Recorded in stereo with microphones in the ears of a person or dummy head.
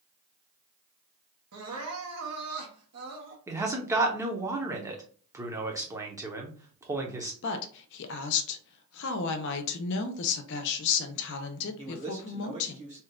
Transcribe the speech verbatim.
It hasn't got no water in it, Bruno explained to him, pulling his. But he asked, how am I to know the sagacious and talented He would before listen to no promoting? excuse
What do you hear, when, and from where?
1.5 s crying: 75° right (ahead or behind), 1.1 m
3.5 s a man speaking: 15° right (ahead or behind), 0.8 m
7.4 s a woman speaking: 65° left (ahead or behind), 0.7 m
11.8 s a man speaking: 35° right (ahead or behind), 1.1 m